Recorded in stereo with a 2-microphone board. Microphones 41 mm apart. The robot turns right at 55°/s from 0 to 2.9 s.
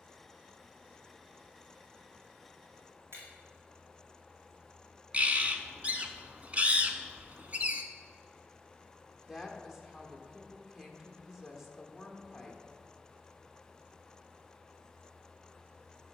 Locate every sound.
3.1 s breaking glass: 65° right (ahead or behind), 2.5 m
5.1 s a bird: 35° right (ahead or behind), 0.6 m
9.3 s a woman speaking: 5° right (ahead or behind), 1.1 m